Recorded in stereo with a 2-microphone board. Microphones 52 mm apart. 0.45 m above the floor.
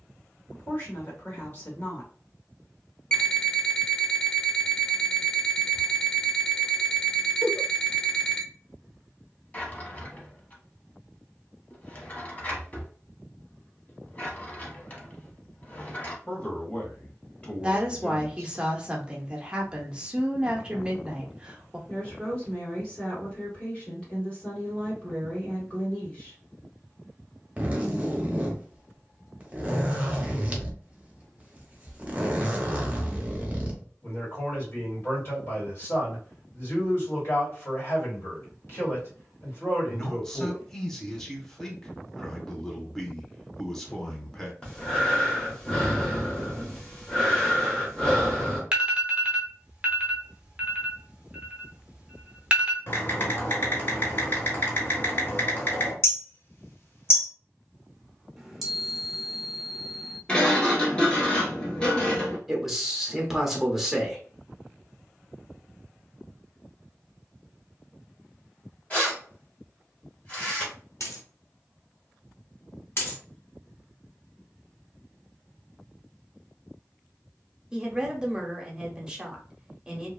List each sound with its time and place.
0.5 s a woman speaking: 40° left (ahead or behind), 1.3 m
3.1 s an alarm clock: 15° left (ahead or behind), 0.6 m
7.4 s a giggle: 55° left (ahead or behind), 1.0 m
9.5 s a drawer: 30° left (ahead or behind), 0.7 m
16.3 s a man speaking: 30° left (ahead or behind), 1.1 m
17.6 s a woman speaking: 20° right (ahead or behind), 0.7 m
21.9 s a woman speaking: 20° left (ahead or behind), 1.8 m
27.6 s a zipper: 25° right (ahead or behind), 0.8 m
34.0 s a man speaking: 45° left (ahead or behind), 1.8 m
39.9 s a man speaking: 10° left (ahead or behind), 0.9 m
44.6 s breathing: 15° left (ahead or behind), 1.1 m
48.7 s an alarm: 25° right (ahead or behind), 0.7 m
52.9 s typing on a keyboard: 40° left (ahead or behind), 1.7 m
56.0 s hammering: 55° left (ahead or behind), 1.5 m
58.4 s a chime: 5° right (ahead or behind), 0.9 m
60.3 s a sliding door: 15° left (ahead or behind), 1.0 m
62.5 s a man speaking: 5° right (ahead or behind), 0.9 m
68.9 s keys jangling: 25° left (ahead or behind), 1.4 m
71.0 s a dropped coin: 70° left (ahead or behind), 1.0 m
73.0 s a dropped coin: 45° left (ahead or behind), 0.9 m
77.7 s a woman speaking: 15° right (ahead or behind), 0.7 m